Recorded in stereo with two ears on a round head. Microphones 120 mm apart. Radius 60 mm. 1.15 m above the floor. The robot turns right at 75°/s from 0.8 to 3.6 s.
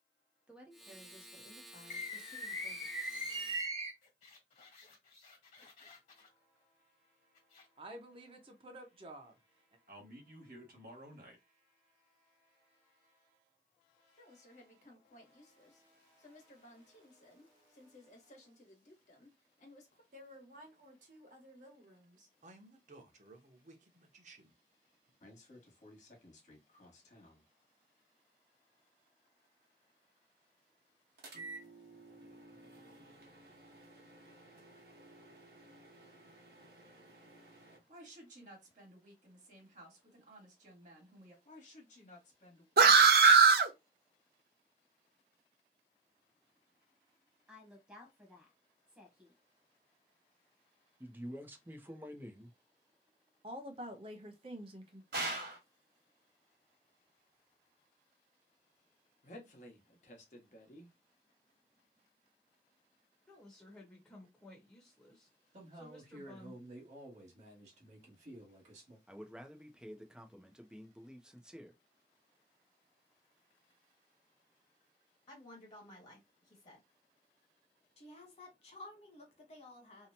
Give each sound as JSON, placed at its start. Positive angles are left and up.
{"t": 0.5, "sound": "a woman speaking", "azimuth_deg": -10, "distance_m": 0.8}
{"t": 1.9, "sound": "a bird", "azimuth_deg": 105, "distance_m": 1.7}
{"t": 4.0, "sound": "a squeak", "side_deg": 55, "distance_m": 1.4}
{"t": 7.8, "sound": "a woman speaking", "side_deg": -40, "distance_m": 0.6}
{"t": 9.9, "sound": "a man speaking", "side_deg": -70, "distance_m": 1.3}
{"t": 14.2, "sound": "a woman speaking", "side_deg": 55, "distance_m": 1.2}
{"t": 20.1, "sound": "a woman speaking", "side_deg": -65, "distance_m": 1.1}
{"t": 22.4, "sound": "a man speaking", "side_deg": -55, "distance_m": 0.7}
{"t": 25.2, "sound": "a man speaking", "side_deg": 55, "distance_m": 1.4}
{"t": 31.2, "sound": "a microwave", "side_deg": -80, "distance_m": 0.9}
{"t": 37.9, "sound": "a woman speaking", "side_deg": -60, "distance_m": 1.3}
{"t": 41.5, "sound": "a woman speaking", "side_deg": 60, "distance_m": 1.3}
{"t": 42.8, "sound": "a scream", "side_deg": -80, "distance_m": 0.6}
{"t": 47.5, "sound": "a woman speaking", "side_deg": -10, "distance_m": 0.8}
{"t": 51.0, "sound": "a man speaking", "side_deg": -15, "distance_m": 0.5}
{"t": 53.4, "sound": "a woman speaking", "side_deg": -40, "distance_m": 0.7}
{"t": 55.1, "sound": "a gunshot", "side_deg": -80, "distance_m": 1.2}
{"t": 59.2, "sound": "a man speaking", "side_deg": 60, "distance_m": 1.0}
{"t": 63.3, "sound": "a woman speaking", "side_deg": 10, "distance_m": 1.0}
{"t": 65.5, "sound": "a man speaking", "side_deg": -55, "distance_m": 1.4}
{"t": 69.1, "sound": "a man speaking", "side_deg": -5, "distance_m": 0.5}
{"t": 75.3, "sound": "a woman speaking", "side_deg": 50, "distance_m": 1.4}
{"t": 78.0, "sound": "a woman speaking", "side_deg": 45, "distance_m": 1.1}